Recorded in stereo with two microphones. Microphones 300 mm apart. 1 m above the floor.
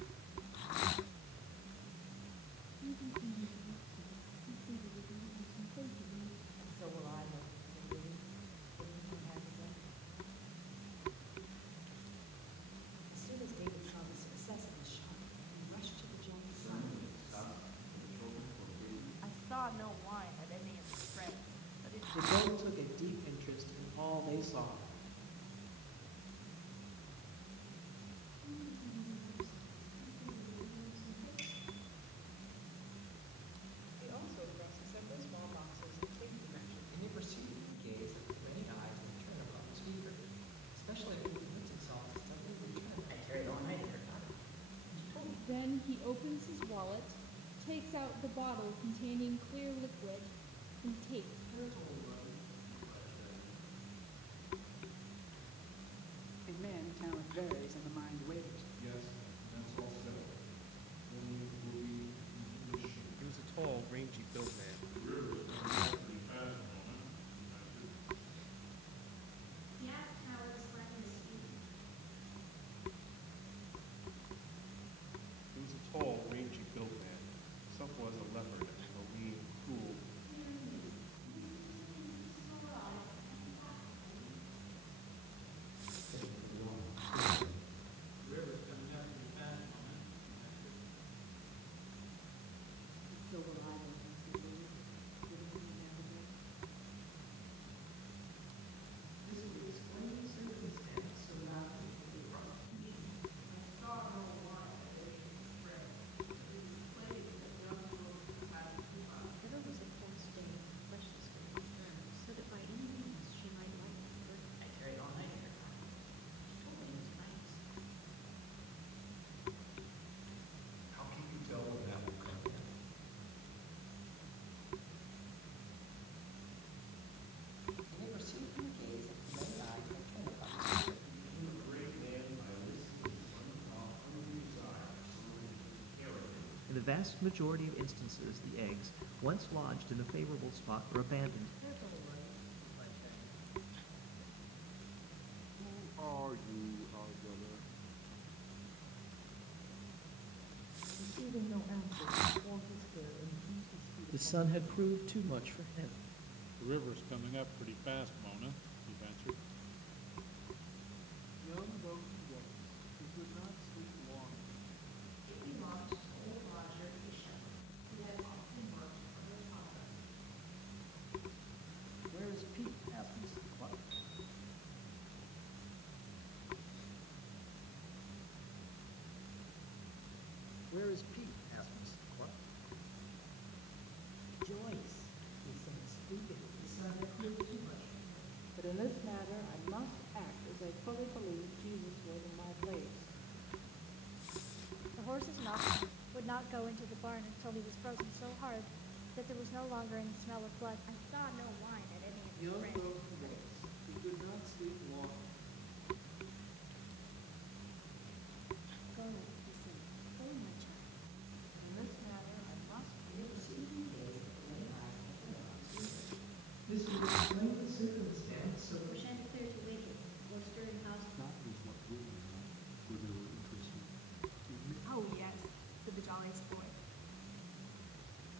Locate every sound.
2.8 s a woman speaking: 5° right (ahead or behind), 2 m
6.6 s a woman speaking: 5° right (ahead or behind), 2.5 m
13.1 s a woman speaking: 60° right (ahead or behind), 3 m
16.5 s a man speaking: 75° right (ahead or behind), 3 m
19.2 s a woman speaking: 5° left (ahead or behind), 1.2 m
22.1 s a woman speaking: 50° right (ahead or behind), 2.5 m
28.4 s a woman speaking: 75° right (ahead or behind), 6.5 m
31.4 s a bicycle bell: 70° right (ahead or behind), 5 m
34.0 s a woman speaking: 40° right (ahead or behind), 3.5 m
36.9 s a man speaking: 60° right (ahead or behind), 3.5 m
43.1 s a man speaking: 35° right (ahead or behind), 4.5 m
45.4 s a woman speaking: 20° right (ahead or behind), 0.7 m
51.5 s a man speaking: 65° right (ahead or behind), 6.5 m
56.5 s a man speaking: centre (ahead or behind), 1.9 m
58.8 s a man speaking: 65° right (ahead or behind), 5 m
63.2 s a man speaking: 40° right (ahead or behind), 0.6 m
65.0 s a man speaking: 55° right (ahead or behind), 8.5 m
69.8 s a woman speaking: 85° right, 9.5 m
75.5 s a man speaking: 25° right (ahead or behind), 1.9 m
80.2 s a woman speaking: 50° right (ahead or behind), 5.5 m
86.1 s a man speaking: 85° right, 2.5 m
88.2 s a man speaking: 70° right (ahead or behind), 8 m
93.1 s a woman speaking: 60° right (ahead or behind), 1.9 m
99.2 s a woman speaking: 50° right (ahead or behind), 6.5 m
103.5 s a woman speaking: 90° right, 8.5 m
109.4 s a woman speaking: 45° right (ahead or behind), 2.5 m
114.6 s a man speaking: 45° right (ahead or behind), 4.5 m
120.9 s a man speaking: 70° right (ahead or behind), 5 m
127.9 s a man speaking: 15° right (ahead or behind), 2.0 m
131.1 s a man speaking: 80° right, 3.5 m
136.7 s a man speaking: 65° right (ahead or behind), 0.5 m
141.6 s a man speaking: 65° right (ahead or behind), 1.8 m
145.6 s a man speaking: 15° right (ahead or behind), 0.5 m
151.0 s a woman speaking: 5° left (ahead or behind), 1.3 m
154.1 s a woman speaking: 30° right (ahead or behind), 0.6 m
156.6 s a man speaking: 25° right (ahead or behind), 0.5 m
161.4 s a man speaking: centre (ahead or behind), 1.0 m
165.3 s a woman speaking: 80° right, 9.5 m
172.1 s a man speaking: 5° right (ahead or behind), 1.5 m
173.9 s a piano: 80° right, 3 m
180.7 s a man speaking: 55° left (ahead or behind), 0.5 m
184.4 s a man speaking: 25° left (ahead or behind), 1.2 m
186.6 s a woman speaking: 80° right, 10 m
188.6 s a woman speaking: 10° right (ahead or behind), 1.9 m
195.0 s a woman speaking: 5° right (ahead or behind), 0.7 m
200.9 s a woman speaking: 35° right (ahead or behind), 0.6 m
202.4 s a man speaking: 35° right (ahead or behind), 2 m
208.9 s a woman speaking: 35° right (ahead or behind), 1.5 m
211.6 s a woman speaking: 85° right, 1.9 m
213.1 s a man speaking: 20° right (ahead or behind), 7 m
216.7 s a woman speaking: 80° right, 9.5 m
218.9 s a woman speaking: 40° right (ahead or behind), 2.5 m
221.2 s a man speaking: 5° right (ahead or behind), 1.6 m
224.8 s a woman speaking: 70° right (ahead or behind), 1.1 m